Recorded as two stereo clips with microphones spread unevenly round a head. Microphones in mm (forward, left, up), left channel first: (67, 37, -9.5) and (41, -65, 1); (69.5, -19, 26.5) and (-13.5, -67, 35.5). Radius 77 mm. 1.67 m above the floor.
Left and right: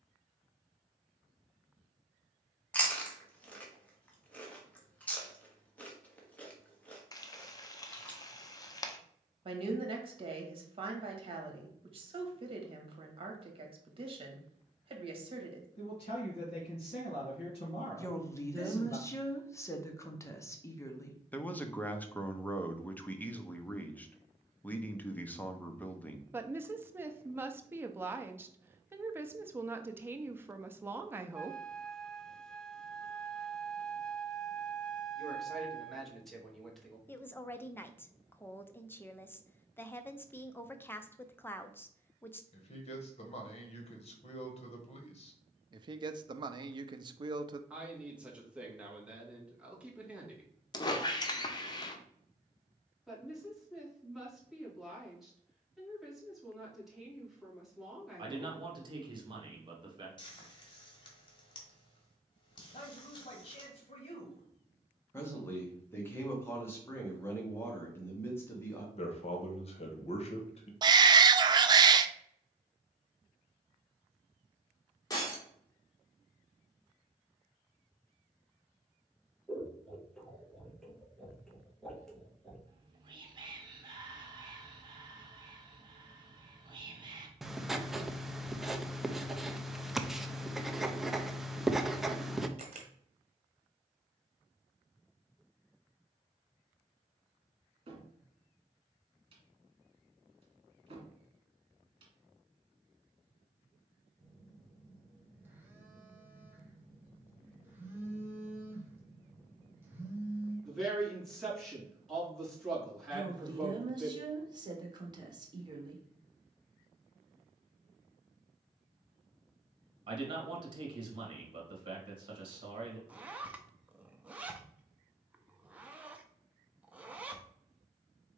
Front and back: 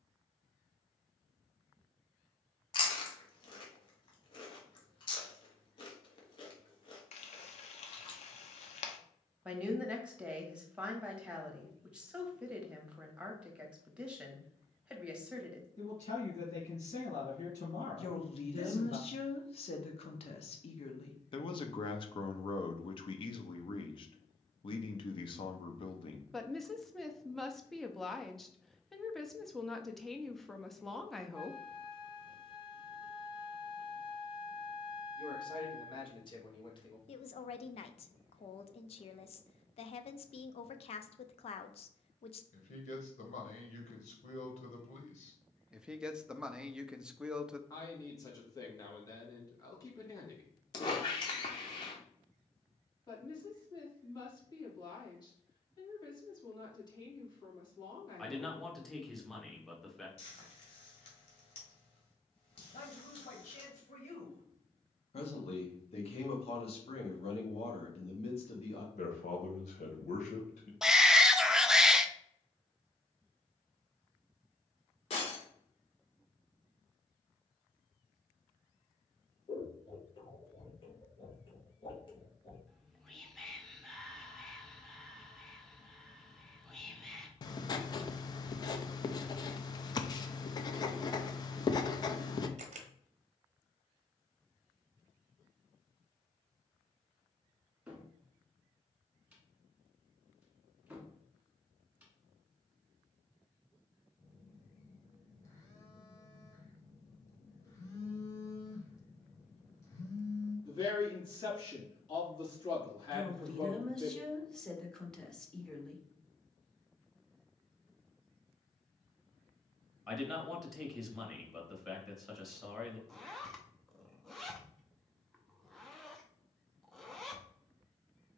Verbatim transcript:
By noon the next day his fine vitality, which so fitted him for an Arctic expedition, had reasserted it. "They will tell you that they can sail out of here tomorrow." "You'll lead them, monsieur?" said the Comtesse eagerly. There was a grass-grown road which we easily reached, leading to the somber building. "But Missus Smith must be obliged, and your business will not detain you from us long, I hope." You were excited and imaginative when you went to the... It was already night, cold and cheerless, the heavens being overcast with clouds, which... If he gets the money, you can squeal to the police. If he gets the money, you can squeal to... I need such a thing now and then, and I'll keep it handy. But Missus Smith must be obliged, and your business will not detain you from us long, I, I did not want to take his money, but the fact... Time to lose my chance for you. Presently, they came upon a spring of running water in the midst of the... Their fathers had worshipped... The very inception of the struggle had Your provoked... Your leader, monsieur? Said the Comtesse eagerly. I did not want to take his money, but the fact that such a sorry...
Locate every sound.
2.7 s chewing: straight ahead, 1.3 m
7.1 s frying: 20° left, 0.7 m
9.4 s a woman speaking: 75° right, 1.4 m
15.8 s a man speaking: 45° left, 2.5 m
18.0 s a woman speaking: 10° left, 0.9 m
21.3 s a man speaking: straight ahead, 0.7 m
26.3 s a woman speaking: 65° right, 0.5 m
31.3 s a flute: 10° right, 0.9 m
35.2 s a man speaking: 10° right, 1.6 m
37.1 s a woman speaking: 5° left, 0.6 m
42.5 s a man speaking: 45° left, 1.3 m
45.7 s a man speaking: 75° right, 0.5 m
47.7 s a man speaking: 25° right, 1.7 m
50.7 s a squeak: 60° left, 0.6 m
53.1 s a woman speaking: 15° right, 3 m
58.2 s a man speaking: 60° right, 1.3 m
60.2 s frying: 50° left, 1.5 m
62.7 s a man speaking: 40° left, 2 m
65.1 s a man speaking: 5° left, 1.4 m
69.0 s a man speaking: 60° left, 1.0 m
70.8 s a shout: 70° right, 0.5 m
75.1 s breaking glass: 25° left, 1.7 m
79.5 s scissors: 10° right, 1.6 m
82.7 s whispering: 55° right, 1.5 m
87.4 s writing: 20° right, 0.6 m
92.6 s a camera shutter: 155° right, 0.7 m
97.9 s a cupboard door: 75° right, 1.8 m
104.2 s a phone buzzing: 30° right, 1.7 m
110.7 s a man speaking: 10° right, 2.5 m
113.1 s a woman speaking: 55° right, 1.7 m
120.1 s a man speaking: 60° right, 2.0 m
123.1 s a zipper: 65° right, 0.5 m